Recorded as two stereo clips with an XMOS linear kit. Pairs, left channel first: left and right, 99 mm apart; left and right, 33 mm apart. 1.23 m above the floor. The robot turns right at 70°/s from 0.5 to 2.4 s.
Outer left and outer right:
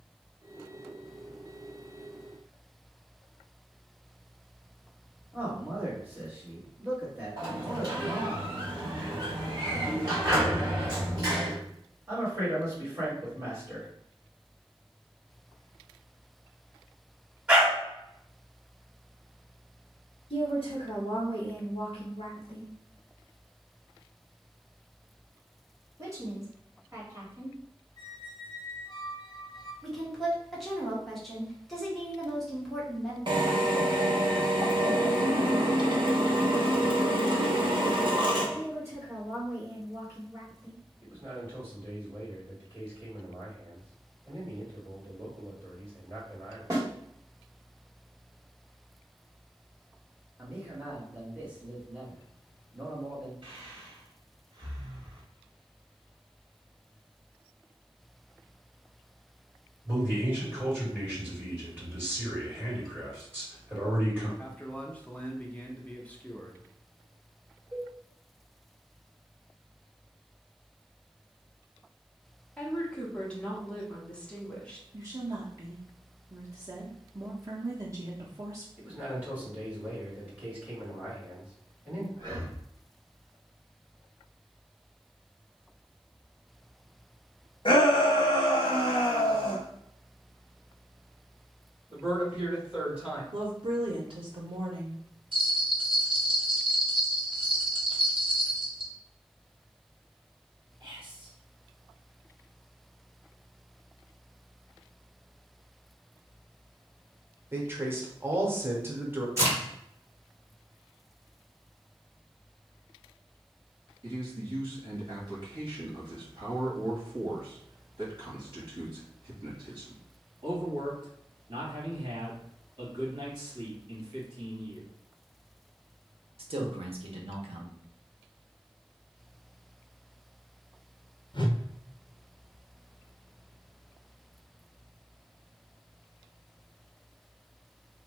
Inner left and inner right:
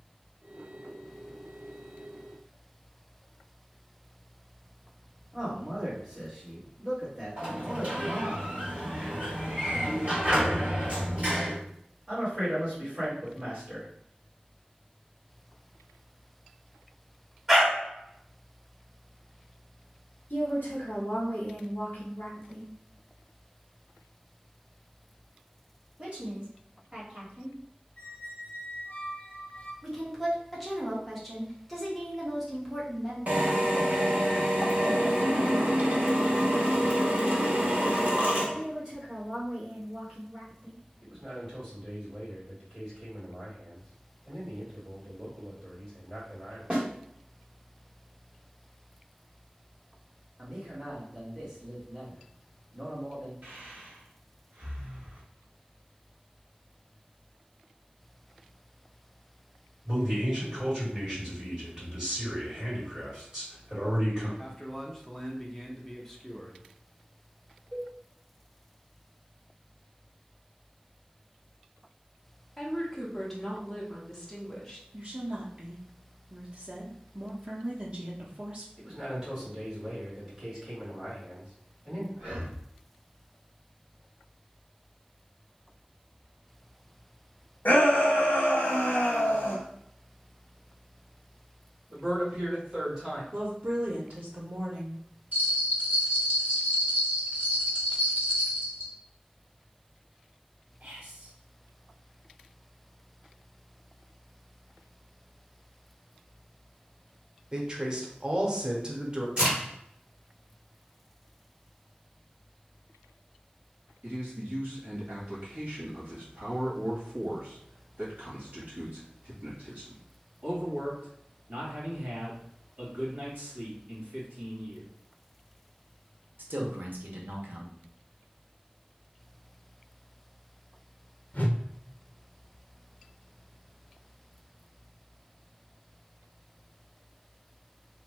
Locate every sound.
5.3 s a man speaking: 20° right (ahead or behind), 1.3 m
7.4 s a sliding door: 40° right (ahead or behind), 2.0 m
12.1 s a man speaking: 30° right (ahead or behind), 1.9 m
17.5 s a dog barking: 10° right (ahead or behind), 0.9 m
20.3 s a woman speaking: 80° left, 0.8 m
26.0 s a woman speaking: 30° right (ahead or behind), 1.4 m
28.0 s a squeak: 45° left (ahead or behind), 0.5 m
29.8 s a woman speaking: centre (ahead or behind), 1.1 m
33.3 s a drill: 55° right (ahead or behind), 0.7 m
38.5 s a woman speaking: 25° right (ahead or behind), 1.5 m
41.0 s a man speaking: 25° right (ahead or behind), 1.8 m
46.7 s a snare drum: 35° right (ahead or behind), 1.3 m
50.4 s a man speaking: 15° right (ahead or behind), 1.2 m
53.4 s breathing: 55° right (ahead or behind), 1.2 m
59.8 s a man speaking: 20° right (ahead or behind), 2.0 m
64.4 s a man speaking: 15° left (ahead or behind), 0.5 m
67.7 s a cowbell: 10° right (ahead or behind), 1.2 m
72.6 s a woman speaking: 10° left (ahead or behind), 0.9 m
74.9 s a woman speaking: 30° right (ahead or behind), 0.5 m
78.8 s a man speaking: 15° right (ahead or behind), 1.7 m
82.2 s breathing: 45° right (ahead or behind), 1.5 m
87.7 s a shout: 70° left (ahead or behind), 0.6 m
91.9 s a man speaking: 10° right (ahead or behind), 1.6 m
93.3 s a woman speaking: 60° right (ahead or behind), 0.6 m
95.3 s a bell: 60° right (ahead or behind), 0.7 m
100.8 s whispering: 45° right (ahead or behind), 0.6 m
107.5 s a man speaking: 25° right (ahead or behind), 0.7 m
109.4 s a crack: 30° right (ahead or behind), 1.8 m
114.0 s a man speaking: 50° right (ahead or behind), 1.5 m
120.4 s a man speaking: 50° right (ahead or behind), 1.6 m
126.4 s a man speaking: 75° right (ahead or behind), 0.7 m
131.3 s a whoosh: 55° left (ahead or behind), 0.5 m